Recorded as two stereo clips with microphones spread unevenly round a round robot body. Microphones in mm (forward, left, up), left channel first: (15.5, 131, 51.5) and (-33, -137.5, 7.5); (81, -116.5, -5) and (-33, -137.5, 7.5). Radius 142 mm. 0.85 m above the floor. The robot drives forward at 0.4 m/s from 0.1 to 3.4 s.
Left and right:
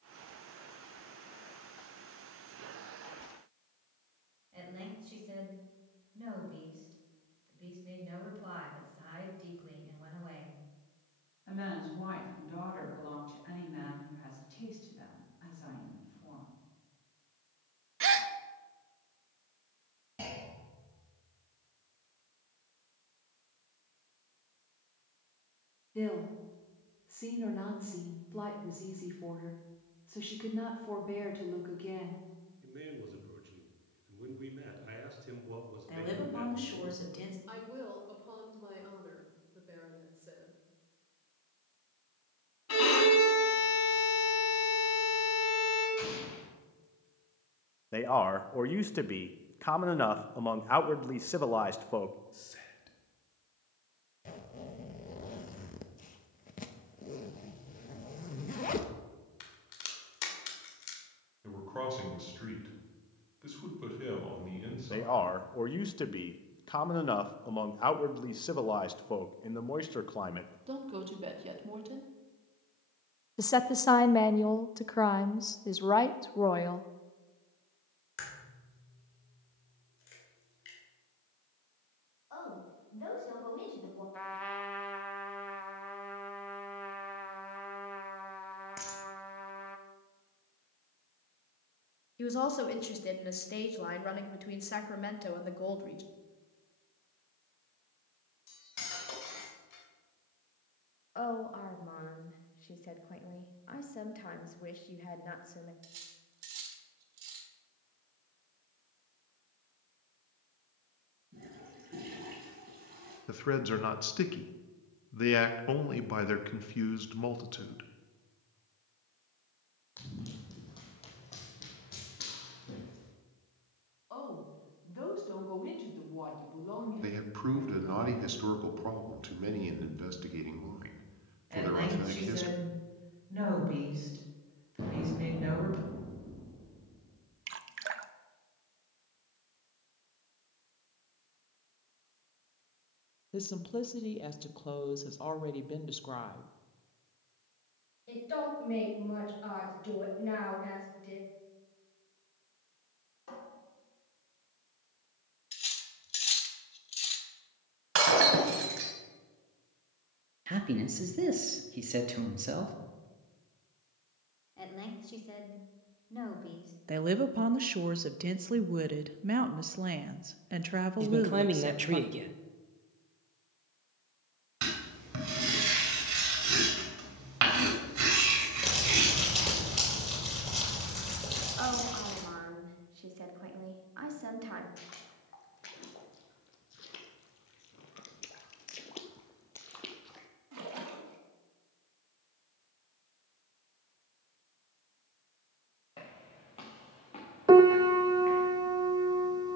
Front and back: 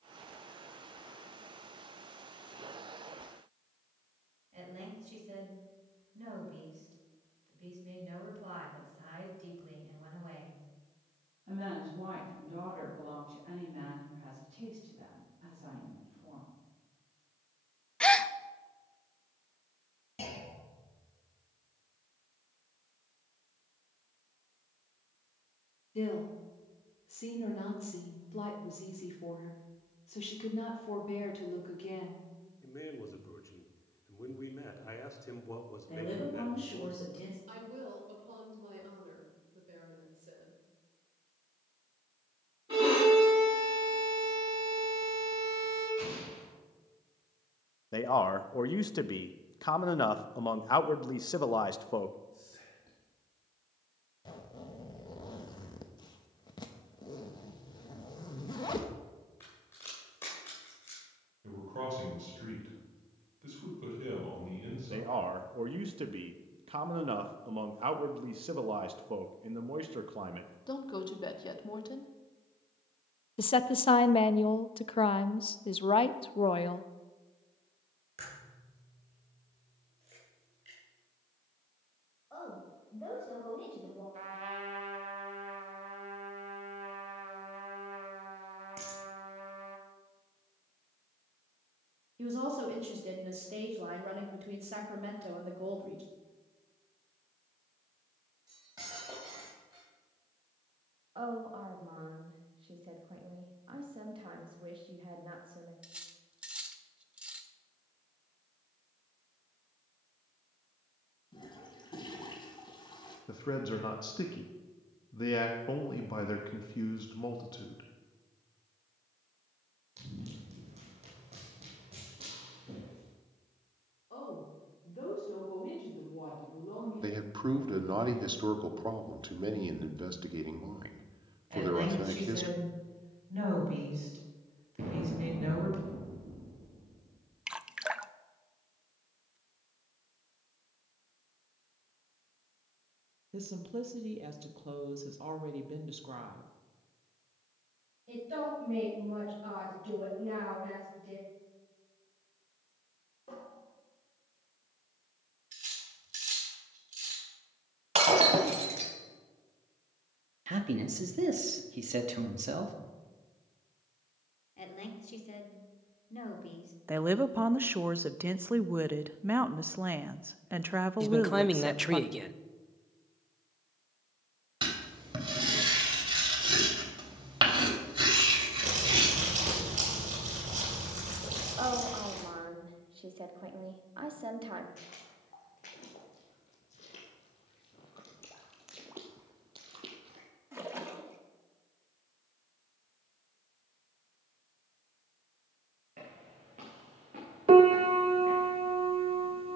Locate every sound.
4.5 s a woman speaking: 170° right, 5 m
11.5 s a woman speaking: 135° left, 6 m
18.0 s a gasp: 70° right, 0.8 m
20.2 s a clunk: 15° right, 3.5 m
25.9 s a woman speaking: 5° right, 1.7 m
32.6 s a man speaking: 50° right, 2.5 m
35.9 s a woman speaking: 60° left, 3.5 m
37.5 s a woman speaking: straight behind, 3.5 m
42.7 s a violin: 120° left, 3 m
46.0 s an explosion: 140° left, 6.5 m
47.9 s a man speaking: 10° right, 0.5 m
52.3 s whispering: 85° left, 1.9 m
54.2 s a zipper: 20° left, 0.9 m
59.4 s a crack: 90° left, 2.5 m
61.4 s a man speaking: 175° left, 4.5 m
64.9 s a man speaking: 160° left, 0.6 m
70.7 s a woman speaking: 35° right, 1.5 m
73.4 s a woman speaking: straight ahead, 0.6 m
78.2 s a crack: 125° left, 3.5 m
82.3 s a woman speaking: 95° left, 3 m
84.1 s a trumpet: 170° left, 1.4 m
88.8 s a dropped coin: 170° left, 2.5 m
92.2 s a woman speaking: 140° left, 1.6 m
98.5 s cutlery clinking: 115° left, 2.5 m
101.2 s a woman speaking: 140° left, 1.4 m
105.8 s cutlery clinking: 90° right, 1.8 m
111.3 s a toilet flushing: 40° right, 3 m
113.3 s a man speaking: 55° left, 0.8 m
120.0 s running footsteps: 160° left, 2.5 m; by 123.1 s 120° left, 3 m
124.1 s a woman speaking: 55° left, 1.8 m
127.0 s a man speaking: 120° right, 1.5 m
131.5 s a woman speaking: 165° right, 5 m
134.8 s an explosion: 175° right, 4 m
137.5 s dripping: 85° right, 0.6 m
143.3 s a woman speaking: 155° left, 0.8 m
148.1 s a woman speaking: 135° left, 6 m
153.3 s a cupboard door: 75° left, 4 m
155.5 s cutlery clinking: 150° left, 1.2 m
157.9 s breaking glass: 145° right, 2.5 m
160.5 s a man speaking: 160° right, 1.0 m
164.6 s a woman speaking: 5° left, 1.8 m
166.9 s a woman speaking: 100° right, 0.6 m
171.0 s a man speaking: 75° right, 0.8 m
174.6 s writing: 125° right, 3 m
178.6 s crumpling: 170° left, 6.5 m
181.6 s a woman speaking: 125° right, 1.8 m
184.8 s footsteps: 30° left, 3 m; by 190.3 s 165° left, 1.7 m
190.5 s a splash: 100° right, 1.8 m
196.0 s footsteps: 150° left, 5 m; by 198.5 s 140° left, 4.5 m
197.5 s a piano: 160° right, 0.7 m